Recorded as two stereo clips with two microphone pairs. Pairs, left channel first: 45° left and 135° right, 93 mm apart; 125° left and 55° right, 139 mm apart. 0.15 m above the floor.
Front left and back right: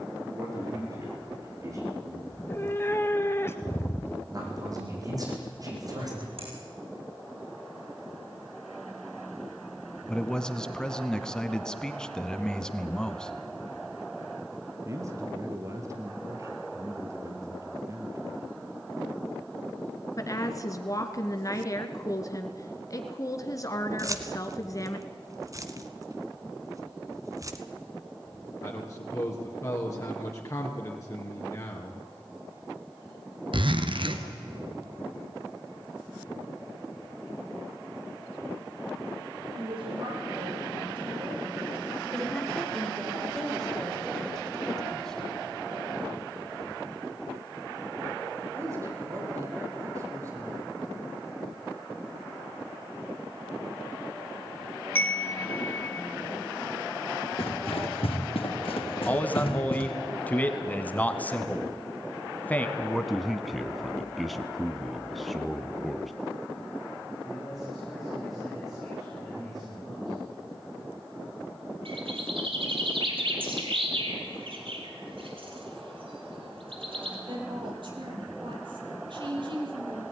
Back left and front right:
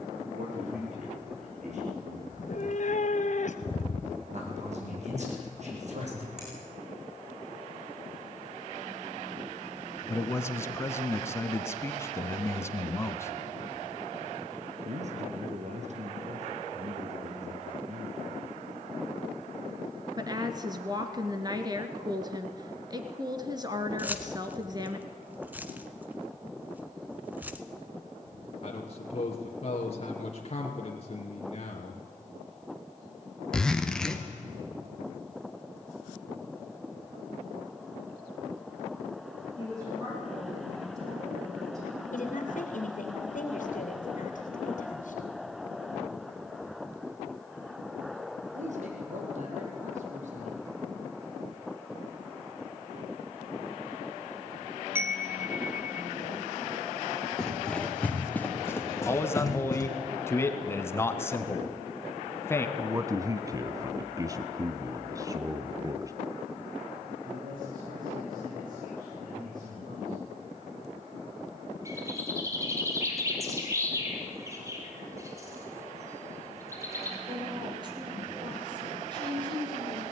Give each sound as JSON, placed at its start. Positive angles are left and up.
{"t": 0.2, "sound": "a man speaking", "azimuth_deg": -85, "distance_m": 7.0}
{"t": 2.3, "sound": "a cat meowing", "azimuth_deg": 105, "distance_m": 0.9}
{"t": 4.3, "sound": "a man speaking", "azimuth_deg": -90, "distance_m": 7.0}
{"t": 6.4, "sound": "a finger snap", "azimuth_deg": -140, "distance_m": 9.0}
{"t": 10.1, "sound": "a man speaking", "azimuth_deg": 110, "distance_m": 1.1}
{"t": 14.8, "sound": "a man speaking", "azimuth_deg": -80, "distance_m": 3.0}
{"t": 20.2, "sound": "a woman speaking", "azimuth_deg": 0, "distance_m": 2.0}
{"t": 24.0, "sound": "keys jangling", "azimuth_deg": -125, "distance_m": 1.2}
{"t": 28.6, "sound": "a man speaking", "azimuth_deg": 90, "distance_m": 2.5}
{"t": 33.5, "sound": "a zipper", "azimuth_deg": -150, "distance_m": 1.3}
{"t": 39.6, "sound": "a woman speaking", "azimuth_deg": -120, "distance_m": 6.0}
{"t": 42.1, "sound": "a woman speaking", "azimuth_deg": 125, "distance_m": 3.0}
{"t": 48.5, "sound": "a woman speaking", "azimuth_deg": -80, "distance_m": 5.5}
{"t": 55.0, "sound": "a chime", "azimuth_deg": 5, "distance_m": 1.4}
{"t": 57.4, "sound": "running footsteps", "azimuth_deg": 40, "distance_m": 3.5}
{"t": 59.0, "sound": "a man speaking", "azimuth_deg": 85, "distance_m": 1.5}
{"t": 62.8, "sound": "a man speaking", "azimuth_deg": -45, "distance_m": 1.1}
{"t": 67.2, "sound": "a man speaking", "azimuth_deg": -50, "distance_m": 7.5}
{"t": 71.8, "sound": "a bird", "azimuth_deg": -120, "distance_m": 3.5}
{"t": 77.2, "sound": "a woman speaking", "azimuth_deg": -110, "distance_m": 5.0}